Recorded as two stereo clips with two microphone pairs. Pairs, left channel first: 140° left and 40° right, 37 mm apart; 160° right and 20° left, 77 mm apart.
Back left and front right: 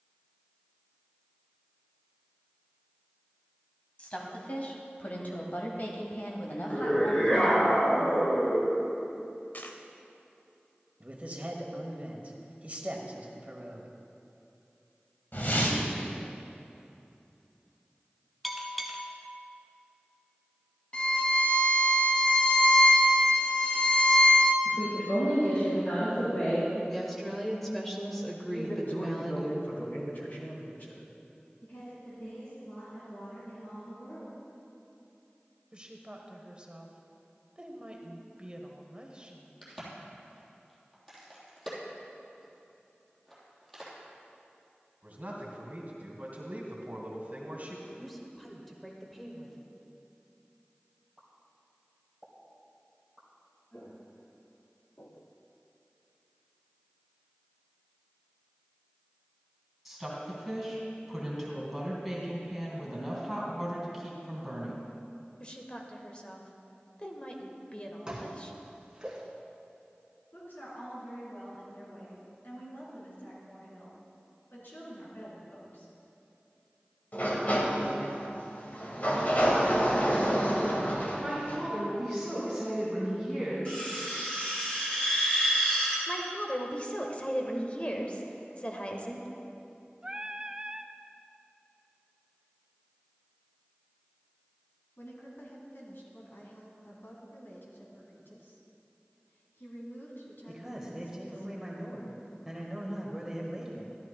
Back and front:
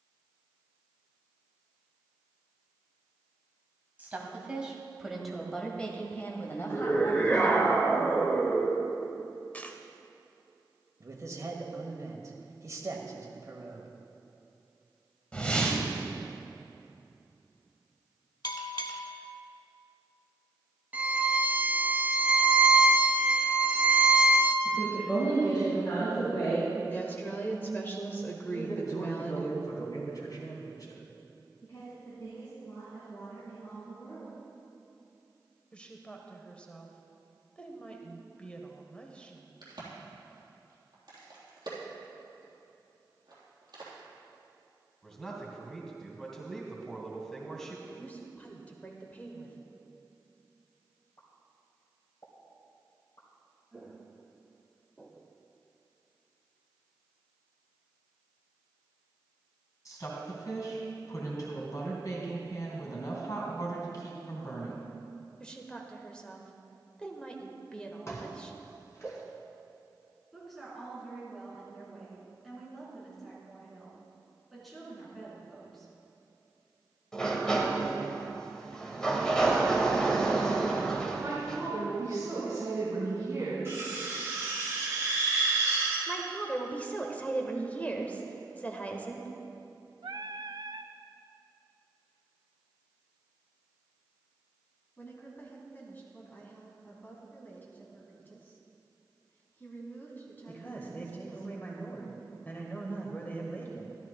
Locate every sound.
4.0 s a woman speaking: 85° left, 1.8 m; by 7.7 s 175° left, 1.7 m
6.7 s a scream: 155° left, 1.6 m
9.5 s a dropped coin: 135° left, 0.7 m
11.0 s a man speaking: 5° right, 1.2 m
15.3 s a whoosh: 125° left, 1.2 m
18.4 s a bell: 125° right, 0.6 m
20.9 s a violin: 85° left, 0.9 m
24.6 s a woman speaking: 155° left, 3.5 m
26.9 s a woman speaking: 140° right, 0.9 m
28.5 s a man speaking: 170° left, 3 m
31.6 s a woman speaking: 150° left, 4 m
35.7 s a woman speaking: 90° right, 1.1 m
39.6 s a crack: 55° left, 3 m
45.0 s a man speaking: 75° right, 2.5 m
47.9 s a woman speaking: 130° right, 1.2 m
51.2 s a pop: 135° right, 2 m
53.7 s footsteps: 110° left, 2.5 m; by 55.4 s 125° left, 0.9 m
59.9 s a woman speaking: 125° right, 2.5 m
65.4 s a woman speaking: 135° left, 1.0 m
68.1 s dishes clattering: 110° right, 2 m
70.3 s a woman speaking: 110° left, 4 m
77.1 s a sliding door: 120° left, 1.5 m
81.2 s a woman speaking: 65° left, 2.5 m
83.7 s cutlery clinking: 80° left, 4 m
86.1 s a woman speaking: 150° left, 0.9 m
90.0 s singing: 25° left, 0.5 m
95.0 s a woman speaking: 140° left, 2.5 m
100.5 s a man speaking: 110° right, 1.7 m